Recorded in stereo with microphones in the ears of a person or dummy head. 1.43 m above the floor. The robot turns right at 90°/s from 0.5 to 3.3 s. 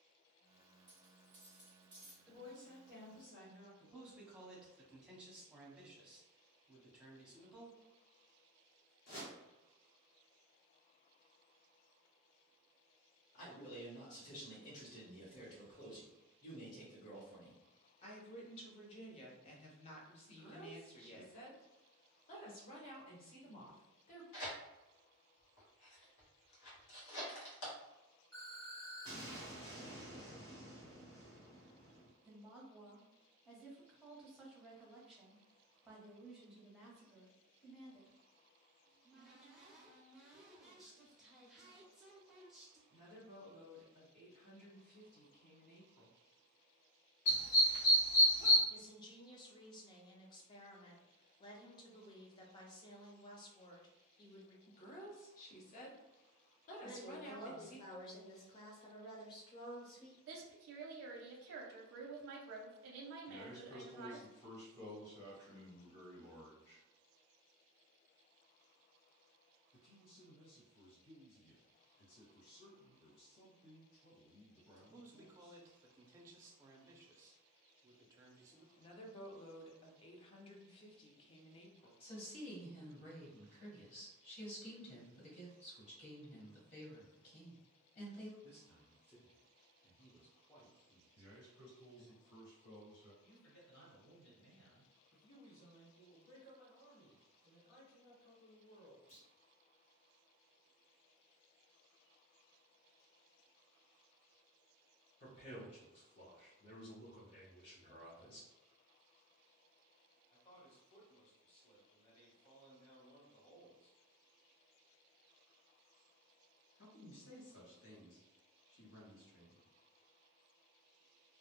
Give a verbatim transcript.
The boy sat down beside her. Suppose we call it the contentious or ambitious. Would the term be suitable? I really am not sufficiently interested in the affair to oppose you. You may take the girl for me. I have written to Virginia and have not received an answer yet. She said, let us run out and see them off. They're... And Magua, as if recalled to such a recollection by the allusion to the massacre, demanded, another boatload of eight hundred fifty came in April. His ingenious reasoning and experiment led him to believe that by sailing westward, he would reach. Girls, she said, let us run out and see. Flowers in this class have a rather strong, sweet. This peculiarity of character grew with my growth, and in my management. The ice crystals that first fell this afternoon were very large. The king submissive for his gaze again, and said for certain there was something troubling the brown. Suppose we call it the contentious or ambitious. Would the term be suitable? Another boatload of eight hundred fifty came in April. So seeing him brave and courteous, she esteemed him for the gifts which gained him the favor of the king. And they this time fitted him, and he was quite pleased. The ice crystals that first fell this afternoon. You forget that I'm a wounded man. If you resign, you will break up my army, and then I cannot conquer the world. Her pale cheeks flushed, and there was a look of anguish in her eyes. I thought his foot must have slipped and that he'd fallen down one of the holes. How can you say such things? She remonstrated.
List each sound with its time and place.
0.9 s a dropped coin: 40° right (ahead or behind), 1.9 m; by 2.2 s 5° right (ahead or behind), 1.9 m
2.3 s a woman speaking: 5° left, 1.4 m; by 3.7 s 95° left, 1.4 m
3.8 s a man speaking: 5° right (ahead or behind), 0.8 m
9.1 s a whoosh: 60° left (ahead or behind), 0.8 m
13.3 s a man speaking: 40° left (ahead or behind), 1.0 m
18.0 s a woman speaking: 40° left (ahead or behind), 0.8 m
20.3 s a woman speaking: 45° left (ahead or behind), 0.9 m
24.3 s tearing paper: 70° left (ahead or behind), 1.1 m
28.3 s an explosion: 15° left (ahead or behind), 1.2 m
32.2 s a woman speaking: centre (ahead or behind), 0.7 m
38.9 s a cupboard door: 5° right (ahead or behind), 0.5 m
42.9 s a woman speaking: 70° left (ahead or behind), 1.4 m
47.2 s a dog barking: 35° left (ahead or behind), 1.1 m
48.7 s a woman speaking: 30° left (ahead or behind), 0.6 m
54.7 s a woman speaking: 45° left (ahead or behind), 0.8 m
56.8 s a woman speaking: 30° left (ahead or behind), 0.8 m
60.3 s a woman speaking: 70° right (ahead or behind), 0.5 m
63.3 s a man speaking: 5° left (ahead or behind), 1.0 m
69.7 s a man speaking: 80° left, 1.5 m
74.8 s a man speaking: 15° right (ahead or behind), 0.5 m
78.8 s a woman speaking: 30° left (ahead or behind), 0.6 m
82.0 s a woman speaking: 35° left (ahead or behind), 1.3 m
88.4 s a man speaking: 15° left (ahead or behind), 0.7 m
91.2 s a man speaking: 75° left (ahead or behind), 1.5 m
93.2 s a man speaking: 80° left, 1.4 m
95.1 s a man speaking: 30° left (ahead or behind), 1.2 m
99.1 s a clunk: 40° left (ahead or behind), 0.7 m
105.2 s a man speaking: 35° left (ahead or behind), 0.7 m
110.3 s a man speaking: 35° left (ahead or behind), 1.1 m
116.8 s a man speaking: 65° left (ahead or behind), 0.8 m